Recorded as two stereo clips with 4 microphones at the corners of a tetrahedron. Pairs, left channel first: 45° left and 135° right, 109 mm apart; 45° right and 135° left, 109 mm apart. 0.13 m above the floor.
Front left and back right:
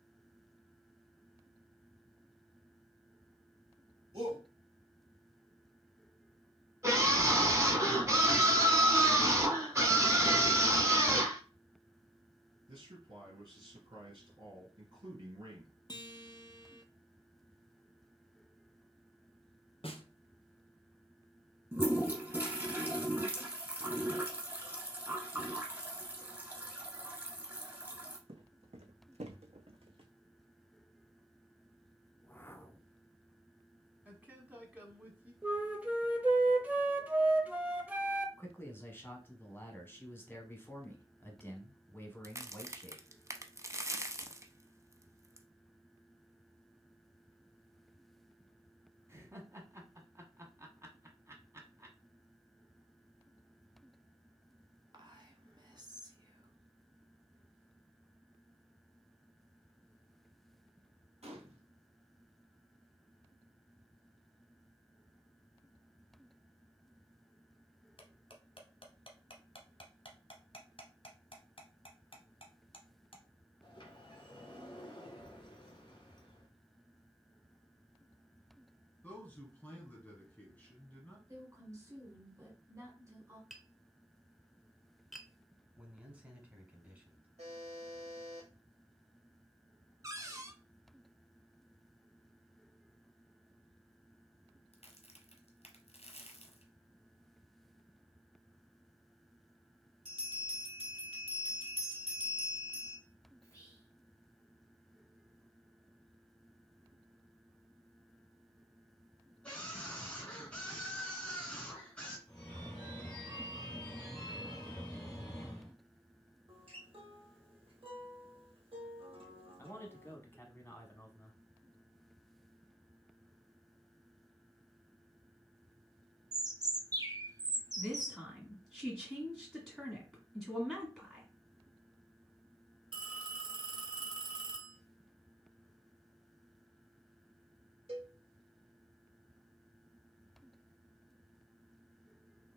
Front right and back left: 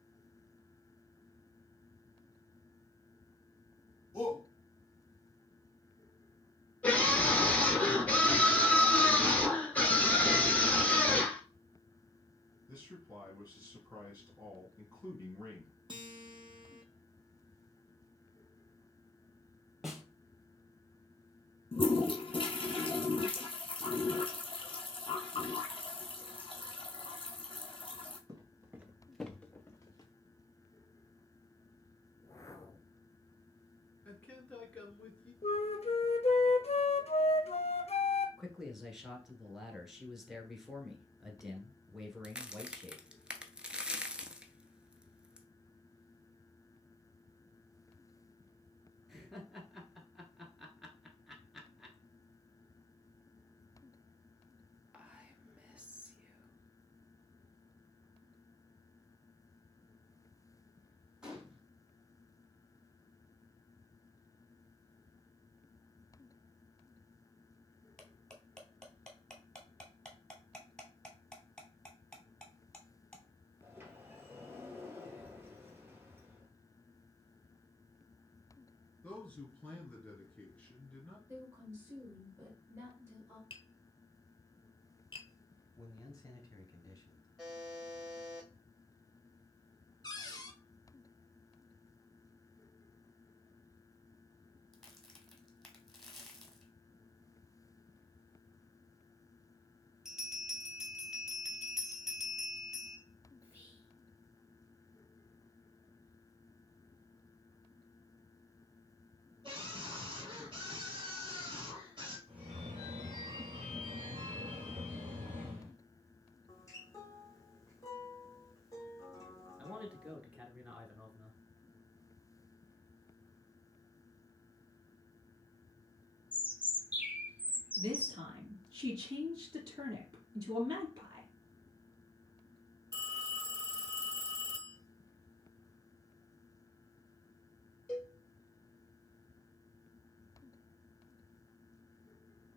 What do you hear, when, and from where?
4.1 s a shout: 105° right, 3 m
6.8 s a scream: 105° right, 1.4 m
12.7 s a man speaking: 95° right, 3.5 m
15.9 s a guitar: 95° left, 0.7 m
19.8 s a snare drum: 45° left, 1.0 m
21.7 s a toilet flushing: 70° right, 1.2 m
28.3 s footsteps: 170° right, 0.8 m; by 30.1 s 95° right, 0.8 m
32.1 s a whoosh: 15° right, 0.6 m
34.0 s a man speaking: 85° right, 1.0 m
35.4 s a flute: 60° right, 0.7 m
38.4 s a man speaking: 50° left, 1.1 m
42.2 s a crack: 155° right, 0.6 m
49.1 s laughter: 135° right, 1.1 m
54.9 s whispering: 150° right, 1.3 m
61.2 s a gunshot: 140° right, 1.3 m
68.0 s cutlery clinking: 35° left, 1.1 m
73.6 s a sliding door: 70° left, 1.4 m
79.0 s a man speaking: straight ahead, 1.7 m
81.3 s a woman speaking: 175° right, 1.9 m
83.5 s tapping: 45° right, 0.6 m
85.8 s a man speaking: 65° right, 1.2 m
87.4 s a buzzer: 135° right, 2 m
90.0 s a cupboard door: 80° right, 0.7 m
94.7 s a crack: 40° left, 1.1 m
100.0 s a bell: 140° right, 1.3 m
103.4 s whispering: 80° left, 2.0 m
109.4 s a scream: 120° left, 2.5 m
112.3 s a phone ringing: 100° left, 2.5 m
116.5 s a guitar: 100° right, 2.0 m
119.6 s a man speaking: 75° left, 1.1 m
126.3 s a bird: 160° right, 0.8 m
127.8 s a woman speaking: 130° left, 1.7 m
132.9 s a phone ringing: 100° right, 1.4 m
137.9 s a cowbell: 120° right, 3 m